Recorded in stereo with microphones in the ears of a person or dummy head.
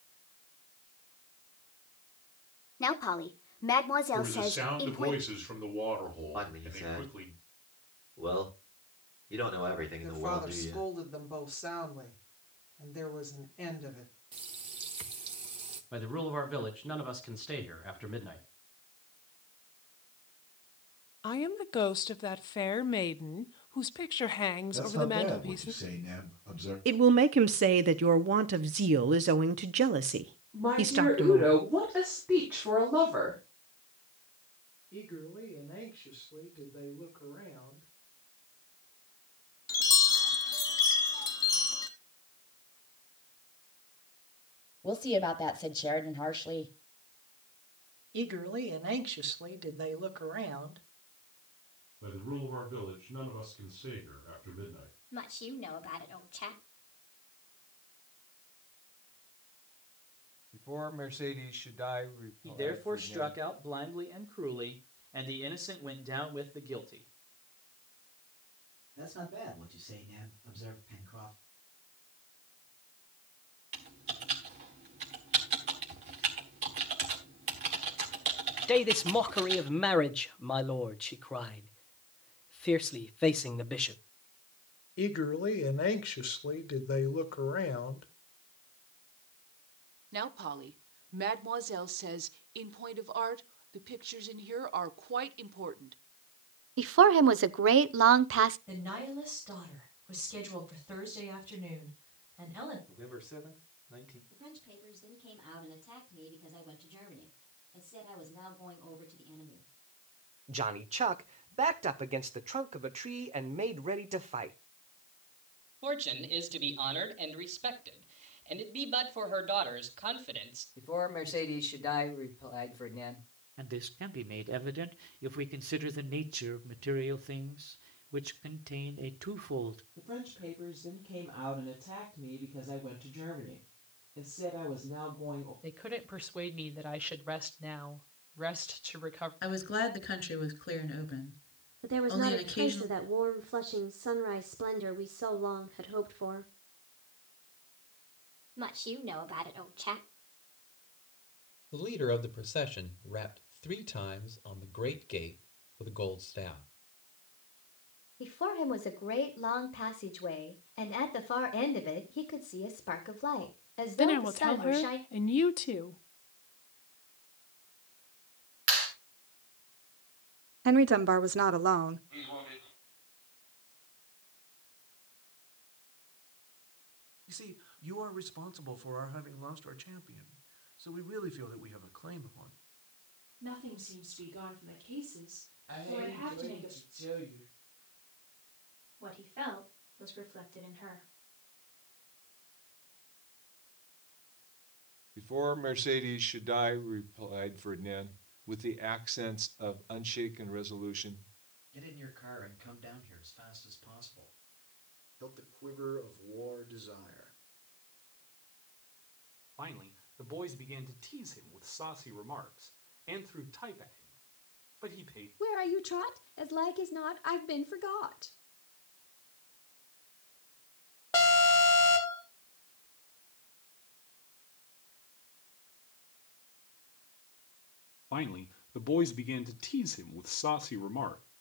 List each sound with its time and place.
2.8 s a woman speaking: 30° left (ahead or behind), 1.0 m
4.1 s a man speaking: 5° right (ahead or behind), 6.5 m
6.3 s a man speaking: 5° right (ahead or behind), 5 m
10.0 s a woman speaking: 5° left (ahead or behind), 5.5 m
14.3 s a running tap: 35° right (ahead or behind), 1.1 m
15.9 s a man speaking: 5° left (ahead or behind), 2.5 m
21.2 s a woman speaking: 30° left (ahead or behind), 0.6 m
24.7 s a man speaking: 35° right (ahead or behind), 10 m
26.9 s a woman speaking: 35° right (ahead or behind), 0.5 m
30.5 s a woman speaking: centre (ahead or behind), 4 m
34.9 s a man speaking: 20° left (ahead or behind), 5 m
39.7 s a chime: 25° left (ahead or behind), 1.4 m
44.8 s a woman speaking: 20° left (ahead or behind), 1.2 m
48.1 s a man speaking: 70° right (ahead or behind), 2 m
52.0 s a man speaking: 70° right (ahead or behind), 6.5 m
55.1 s a woman speaking: 50° left (ahead or behind), 2 m
60.5 s a man speaking: 5° right (ahead or behind), 1.4 m
62.4 s a man speaking: 10° right (ahead or behind), 1.3 m
69.0 s a man speaking: 50° right (ahead or behind), 9.5 m
73.7 s typing on a keyboard: 30° right (ahead or behind), 1.3 m
78.7 s a man speaking: 10° left (ahead or behind), 0.7 m
85.0 s a man speaking: 70° left (ahead or behind), 1.6 m
90.1 s a woman speaking: 60° right (ahead or behind), 0.9 m
96.8 s a woman speaking: 75° right (ahead or behind), 0.7 m
98.7 s a woman speaking: 5° right (ahead or behind), 6.5 m
102.9 s a man speaking: centre (ahead or behind), 4 m
104.3 s a woman speaking: 15° right (ahead or behind), 9 m
110.5 s a man speaking: 30° right (ahead or behind), 0.8 m
115.8 s a man speaking: 40° right (ahead or behind), 2 m
120.8 s a man speaking: 30° left (ahead or behind), 2 m
123.6 s a man speaking: 50° right (ahead or behind), 1.1 m
130.0 s a woman speaking: 25° right (ahead or behind), 3 m
135.6 s a woman speaking: centre (ahead or behind), 1.0 m
139.4 s a woman speaking: 70° left (ahead or behind), 2.5 m
141.8 s a woman speaking: 65° right (ahead or behind), 0.9 m
148.6 s a woman speaking: 20° right (ahead or behind), 1.6 m
151.7 s a man speaking: 50° left (ahead or behind), 1.0 m
158.2 s a woman speaking: 55° left (ahead or behind), 1.5 m
164.0 s a woman speaking: 50° left (ahead or behind), 0.8 m
168.7 s a clap: 35° right (ahead or behind), 3.5 m
170.7 s a woman speaking: 55° right (ahead or behind), 0.6 m
172.1 s a man speaking: 65° right (ahead or behind), 6.5 m
177.3 s a man speaking: 85° right, 1.6 m
183.4 s a woman speaking: 50° right (ahead or behind), 4.5 m
185.7 s a man speaking: 50° right (ahead or behind), 5.5 m
189.0 s a woman speaking: 40° right (ahead or behind), 9.5 m
195.2 s a man speaking: 45° right (ahead or behind), 1.0 m
201.7 s a man speaking: 55° right (ahead or behind), 8 m
205.2 s a man speaking: 70° right (ahead or behind), 4.5 m
209.6 s a man speaking: 10° right (ahead or behind), 1.7 m
215.4 s a woman speaking: 85° left, 0.9 m
221.1 s an alarm: 20° left (ahead or behind), 1.8 m
228.1 s a man speaking: 70° left (ahead or behind), 0.7 m